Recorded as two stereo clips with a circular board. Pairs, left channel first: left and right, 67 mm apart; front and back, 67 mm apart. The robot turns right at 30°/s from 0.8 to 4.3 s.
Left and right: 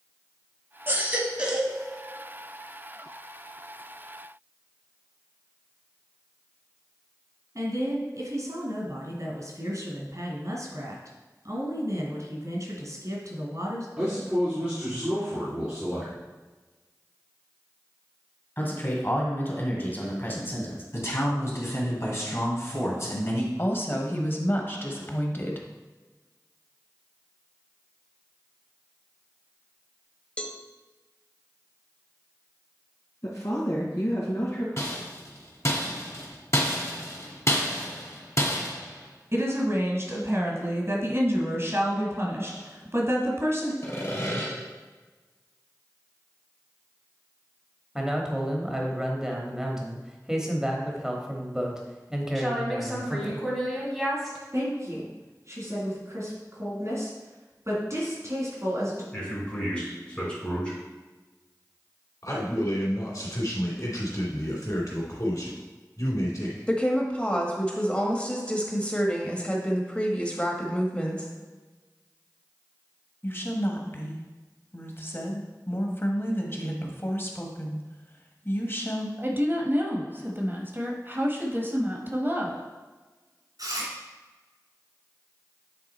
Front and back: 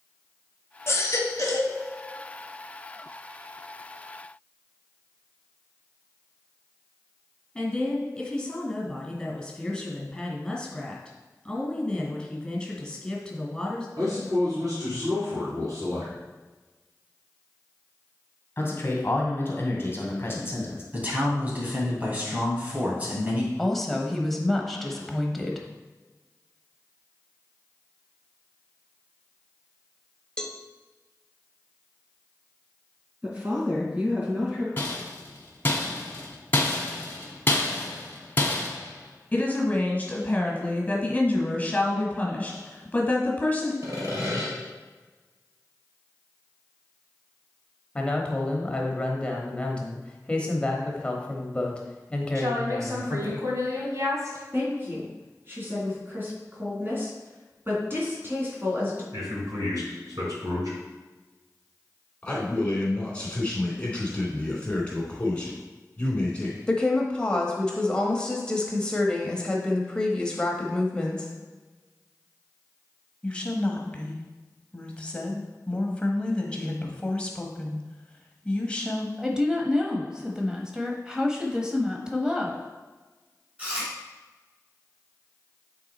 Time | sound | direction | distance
0.9 | a baby crying | 35° right | 1.2 m
7.5 | a woman speaking | 80° right | 2 m
14.0 | a man speaking | 160° right | 3.5 m
18.6 | a man speaking | 45° left | 2 m
20.9 | a man speaking | 120° left | 2.5 m
23.6 | a woman speaking | 85° left | 1.0 m
30.4 | a cowbell | 55° left | 0.6 m
33.2 | a woman speaking | 120° left | 3 m
34.8 | a rattle | 55° left | 1.8 m
39.3 | a woman speaking | 60° right | 1.6 m
43.8 | sawing | 140° left | 3 m
48.0 | a man speaking | 25° right | 1.1 m
52.4 | a woman speaking | straight behind | 1.8 m
54.5 | a woman speaking | 130° right | 3 m
59.1 | a man speaking | 165° left | 3 m
62.2 | a man speaking | 70° left | 2.5 m
66.7 | a woman speaking | 55° left | 1.2 m
73.2 | a woman speaking | 65° left | 1.2 m
79.2 | a woman speaking | 110° right | 1.3 m
83.6 | chewing | 105° right | 2.5 m